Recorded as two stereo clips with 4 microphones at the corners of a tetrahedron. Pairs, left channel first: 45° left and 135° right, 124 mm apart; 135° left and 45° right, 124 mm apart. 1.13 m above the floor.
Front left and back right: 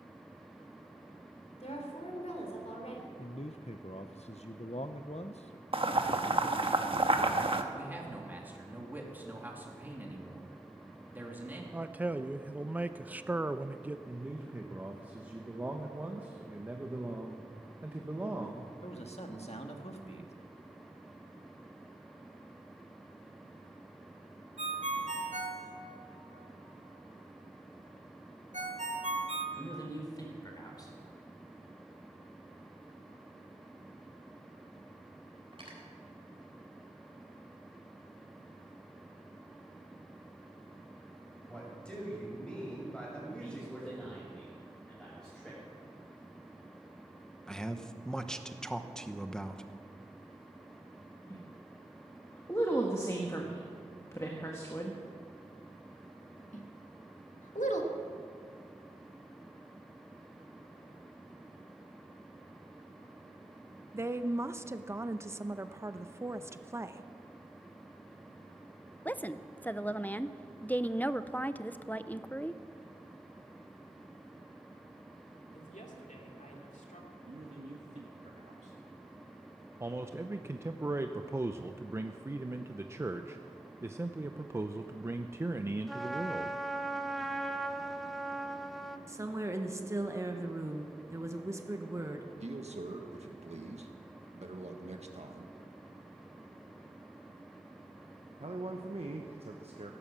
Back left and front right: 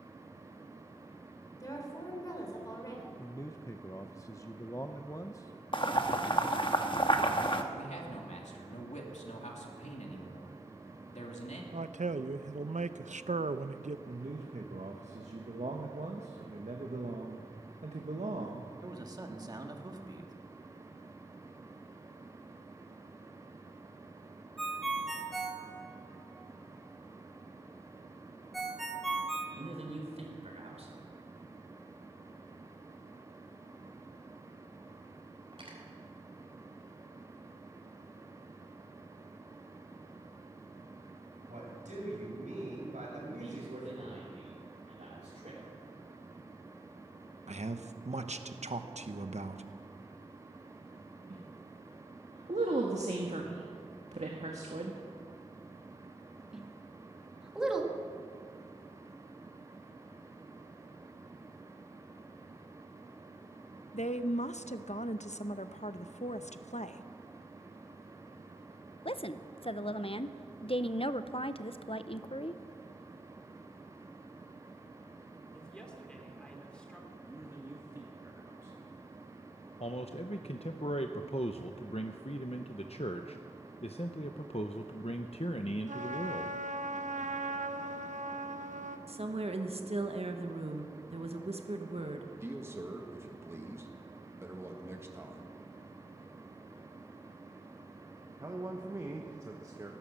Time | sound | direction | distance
1.6 | a woman speaking | 75° left | 3.5 m
3.2 | a man speaking | 75° left | 0.6 m
5.7 | boiling | straight behind | 1.1 m
7.7 | a man speaking | 150° left | 2.5 m
11.7 | a man speaking | 60° right | 0.6 m
14.1 | a man speaking | 60° right | 1.1 m
18.8 | a man speaking | 10° left | 1.5 m
24.6 | a ringtone | 135° right | 1.9 m
29.6 | a man speaking | 15° right | 4 m
35.5 | cutlery clinking | 90° right | 3.5 m
41.5 | a man speaking | 35° right | 6.5 m
43.4 | a man speaking | 40° right | 3.5 m
47.5 | a man speaking | 40° right | 0.9 m
51.3 | a woman speaking | 20° right | 1.5 m
56.5 | a woman speaking | 40° left | 2 m
63.9 | a woman speaking | 155° left | 0.7 m
69.0 | a woman speaking | 120° left | 0.6 m
75.5 | a woman speaking | 50° left | 2.5 m
77.3 | a man speaking | 110° right | 1.7 m
79.8 | a man speaking | 160° left | 0.6 m
85.9 | a trumpet | 45° right | 0.8 m
89.1 | a woman speaking | 70° right | 1.2 m
92.4 | a man speaking | 115° right | 1.6 m
98.4 | a man speaking | 105° right | 1.0 m